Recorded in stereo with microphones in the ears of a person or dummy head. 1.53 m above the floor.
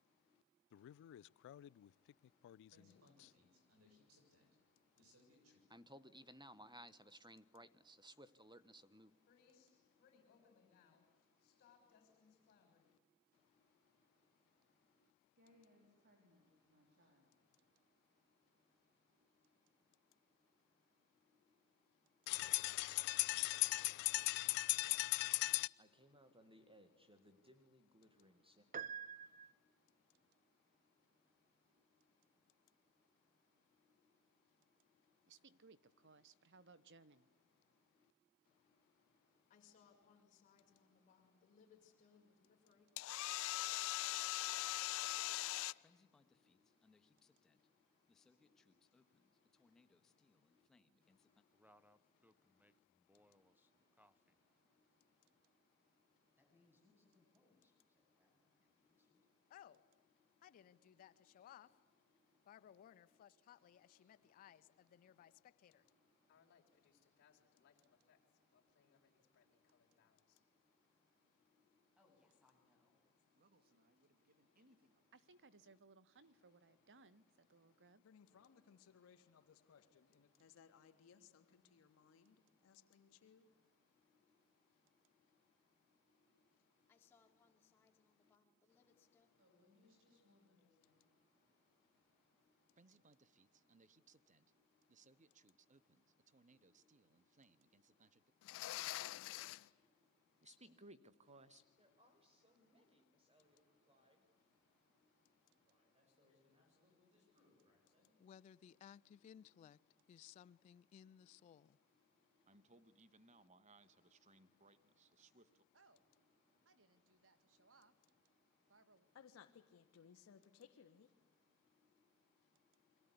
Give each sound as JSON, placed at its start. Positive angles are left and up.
{"t": 0.7, "sound": "a man speaking", "side_deg": 60, "distance_m": 0.6}
{"t": 2.7, "sound": "a man speaking", "side_deg": -90, "distance_m": 7.5}
{"t": 5.7, "sound": "a man speaking", "side_deg": -20, "distance_m": 1.0}
{"t": 9.3, "sound": "a woman speaking", "side_deg": 45, "distance_m": 6.5}
{"t": 15.3, "sound": "a woman speaking", "side_deg": -60, "distance_m": 4.0}
{"t": 22.3, "sound": "a bird", "side_deg": 55, "distance_m": 0.5}
{"t": 25.8, "sound": "a man speaking", "side_deg": -30, "distance_m": 1.9}
{"t": 28.7, "sound": "a piano", "side_deg": -40, "distance_m": 0.6}
{"t": 35.3, "sound": "a woman speaking", "side_deg": -60, "distance_m": 1.0}
{"t": 39.5, "sound": "a woman speaking", "side_deg": 40, "distance_m": 6.5}
{"t": 43.0, "sound": "a hair dryer", "side_deg": 80, "distance_m": 0.9}
{"t": 45.8, "sound": "a man speaking", "side_deg": 0, "distance_m": 1.5}
{"t": 51.5, "sound": "a man speaking", "side_deg": -15, "distance_m": 0.9}
{"t": 56.4, "sound": "a man speaking", "side_deg": -5, "distance_m": 9.5}
{"t": 59.5, "sound": "a woman speaking", "side_deg": 40, "distance_m": 1.4}
{"t": 66.3, "sound": "a man speaking", "side_deg": 55, "distance_m": 5.0}
{"t": 72.0, "sound": "a woman speaking", "side_deg": -10, "distance_m": 8.5}
{"t": 73.3, "sound": "a man speaking", "side_deg": -55, "distance_m": 1.8}
{"t": 75.1, "sound": "a woman speaking", "side_deg": -70, "distance_m": 1.1}
{"t": 78.0, "sound": "a man speaking", "side_deg": 85, "distance_m": 2.0}
{"t": 80.4, "sound": "a woman speaking", "side_deg": 75, "distance_m": 3.0}
{"t": 86.9, "sound": "a woman speaking", "side_deg": 15, "distance_m": 3.5}
{"t": 89.4, "sound": "a woman speaking", "side_deg": -70, "distance_m": 10.0}
{"t": 92.8, "sound": "a man speaking", "side_deg": -35, "distance_m": 1.0}
{"t": 98.4, "sound": "a sliding door", "side_deg": 75, "distance_m": 1.0}
{"t": 100.4, "sound": "a woman speaking", "side_deg": -40, "distance_m": 1.2}
{"t": 101.8, "sound": "a woman speaking", "side_deg": -25, "distance_m": 5.5}
{"t": 105.6, "sound": "a man speaking", "side_deg": -40, "distance_m": 8.0}
{"t": 108.2, "sound": "a woman speaking", "side_deg": 40, "distance_m": 0.8}
{"t": 112.5, "sound": "a man speaking", "side_deg": -40, "distance_m": 1.2}
{"t": 115.7, "sound": "a woman speaking", "side_deg": -75, "distance_m": 1.7}
{"t": 119.2, "sound": "a woman speaking", "side_deg": 75, "distance_m": 1.7}